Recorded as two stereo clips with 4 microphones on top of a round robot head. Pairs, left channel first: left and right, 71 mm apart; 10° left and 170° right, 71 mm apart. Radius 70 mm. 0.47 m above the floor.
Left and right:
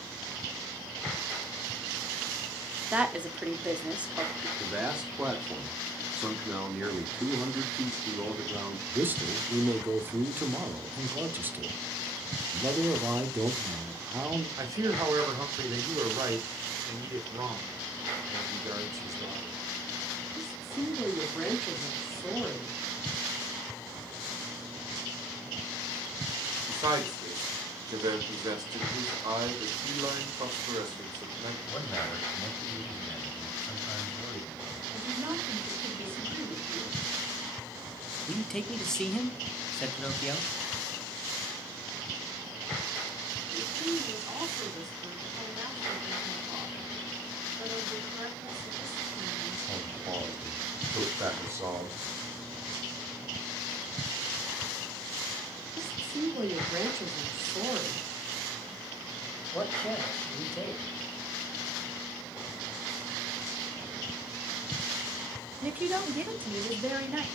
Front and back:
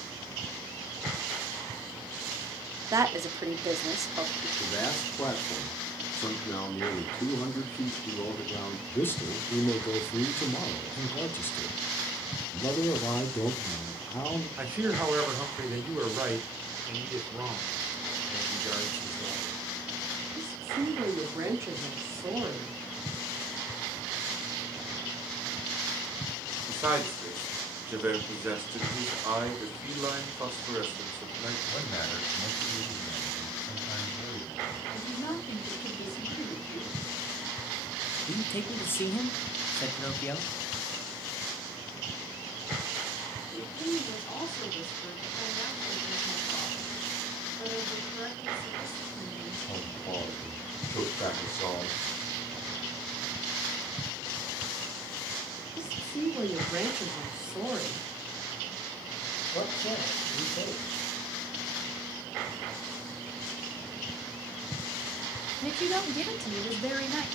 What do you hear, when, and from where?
2.9 s a woman speaking: 155° right, 0.9 m
4.6 s a man speaking: 25° right, 1.2 m
8.9 s a man speaking: 40° right, 1.1 m
14.6 s a man speaking: 110° right, 1.3 m
20.4 s a woman speaking: 175° right, 1.1 m
26.7 s a man speaking: 110° right, 2 m
31.7 s a man speaking: 30° left, 3 m
34.9 s a woman speaking: 30° right, 3 m
38.3 s a man speaking: 15° left, 0.9 m
43.5 s a woman speaking: 45° right, 3 m
49.7 s a man speaking: 40° right, 3.5 m
55.8 s a woman speaking: 100° right, 1.7 m
59.5 s a man speaking: 15° left, 2 m
65.6 s a woman speaking: 70° right, 1.4 m